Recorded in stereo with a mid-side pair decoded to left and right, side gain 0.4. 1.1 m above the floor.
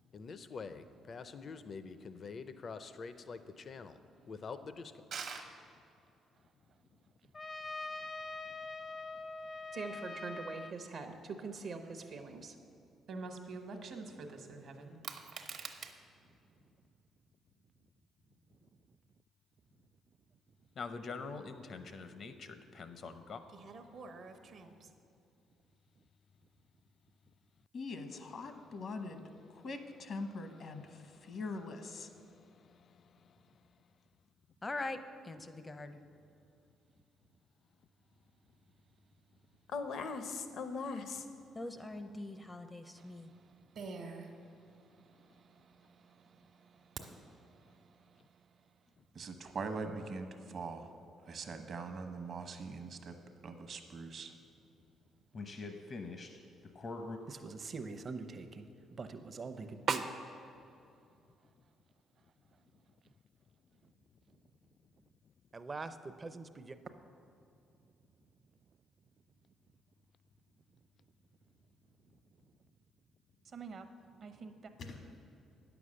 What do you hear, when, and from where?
0.1 s a man speaking: 50° left, 0.6 m
5.1 s crushing: 65° right, 1.1 m
7.3 s a trumpet: 35° left, 0.6 m
9.7 s a woman speaking: 65° right, 0.8 m
13.1 s a woman speaking: 65° right, 1.2 m
15.0 s crushing: 65° right, 1.0 m
20.8 s a man speaking: 55° left, 0.8 m
23.5 s a woman speaking: 65° right, 1.0 m
27.7 s a woman speaking: 60° left, 1.0 m
34.6 s a woman speaking: 25° left, 0.6 m
39.7 s a woman speaking: 65° left, 0.8 m
41.5 s a woman speaking: 20° left, 0.6 m
43.8 s a woman speaking: 70° right, 1.2 m
47.0 s a crack: 65° right, 1.2 m
49.1 s a man speaking: 55° right, 1.0 m
55.3 s a man speaking: 45° left, 0.8 m
57.3 s a man speaking: 45° right, 0.8 m
59.9 s a snare drum: 55° right, 0.7 m
65.5 s a man speaking: 30° right, 0.5 m
66.8 s tapping: 50° right, 0.8 m
73.5 s a woman speaking: 55° right, 0.8 m
74.8 s a thud: 65° left, 1.2 m